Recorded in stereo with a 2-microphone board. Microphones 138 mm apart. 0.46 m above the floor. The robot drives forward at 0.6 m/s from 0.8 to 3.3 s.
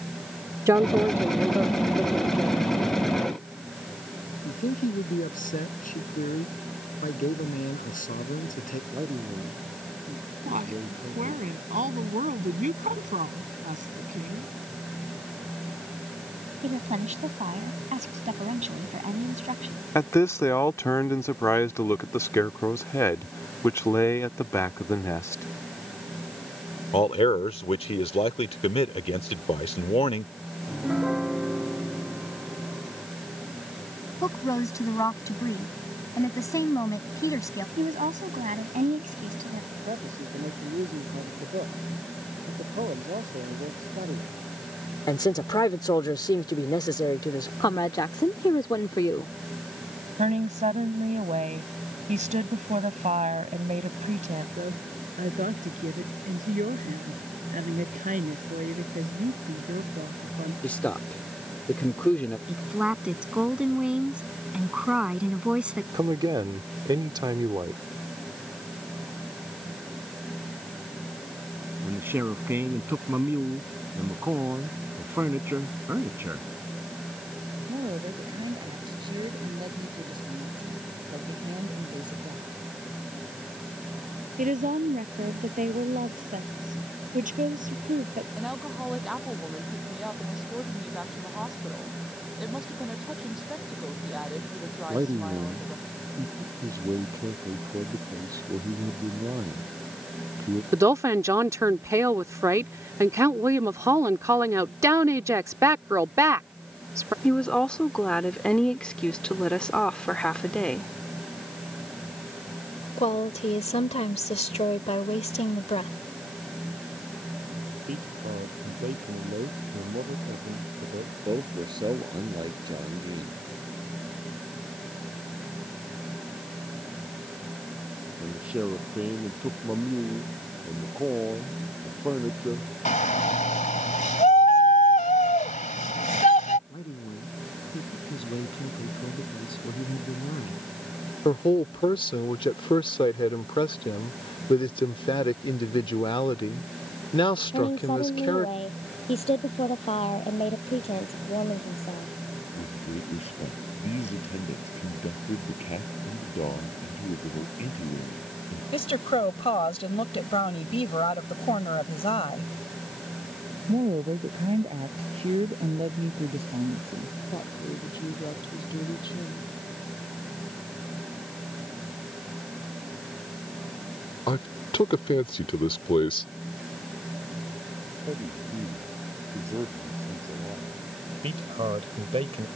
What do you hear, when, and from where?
0.7 s a woman speaking: 20° right (ahead or behind); by 2.8 s 10° right (ahead or behind)
4.5 s a man speaking: 80° left
8.9 s a man speaking: 30° right (ahead or behind)
10.4 s a woman speaking: 70° right (ahead or behind)
16.6 s a woman speaking: 60° right (ahead or behind)
19.9 s a man speaking: 20° left (ahead or behind)
26.9 s a man speaking: 45° left (ahead or behind)
30.7 s a piano: centre (ahead or behind)
34.2 s a woman speaking: 25° left (ahead or behind)
37.8 s a woman speaking: 70° right (ahead or behind)
39.7 s a man speaking: 65° right (ahead or behind)
45.1 s a man speaking: 30° left (ahead or behind)
47.6 s a woman speaking: 30° left (ahead or behind)
50.2 s a woman speaking: 60° right (ahead or behind)
54.6 s a woman speaking: 75° right (ahead or behind)
60.6 s a man speaking: 10° left (ahead or behind)
62.5 s a woman speaking: 10° right (ahead or behind)
65.9 s a man speaking: 30° right (ahead or behind)
71.8 s a man speaking: 15° right (ahead or behind)
77.7 s a woman speaking: 35° right (ahead or behind)
84.4 s a woman speaking: 70° right (ahead or behind)
88.4 s a woman speaking: centre (ahead or behind)
94.9 s a man speaking: 25° right (ahead or behind)
100.7 s a woman speaking: 20° right (ahead or behind)
107.2 s a woman speaking: 5° left (ahead or behind)
113.0 s a woman speaking: 50° left (ahead or behind)
117.9 s a man speaking: 85° right
121.2 s a man speaking: 30° right (ahead or behind)
128.2 s a man speaking: 10° right (ahead or behind)
132.8 s a shout: 65° left (ahead or behind)
136.7 s a man speaking: 40° left (ahead or behind)
141.2 s a man speaking: 35° left (ahead or behind)
147.5 s a woman speaking: 45° left (ahead or behind)
152.6 s a man speaking: 50° left (ahead or behind)
158.7 s a woman speaking: 45° left (ahead or behind)
163.7 s a woman speaking: 45° right (ahead or behind)
167.3 s a woman speaking: 30° left (ahead or behind)
174.3 s a man speaking: 40° left (ahead or behind)
178.1 s a man speaking: 20° right (ahead or behind)
181.2 s a man speaking: 45° right (ahead or behind)